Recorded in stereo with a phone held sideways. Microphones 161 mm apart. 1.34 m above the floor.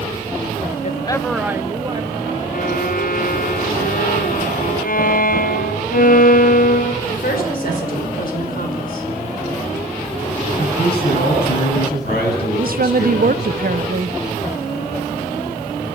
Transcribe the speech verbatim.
If ever I knew I The first necessity was in the comments. He's from the D-Works, apparently.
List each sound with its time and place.
0.8 s a woman speaking: 55° left (ahead or behind), 0.7 m; by 2.4 s 35° right (ahead or behind), 2.5 m
2.5 s a violin: 60° left (ahead or behind), 0.7 m
7.1 s a woman speaking: 65° left (ahead or behind), 4.5 m
10.6 s a man speaking: 80° left, 9 m
12.6 s a woman speaking: 65° right (ahead or behind), 0.8 m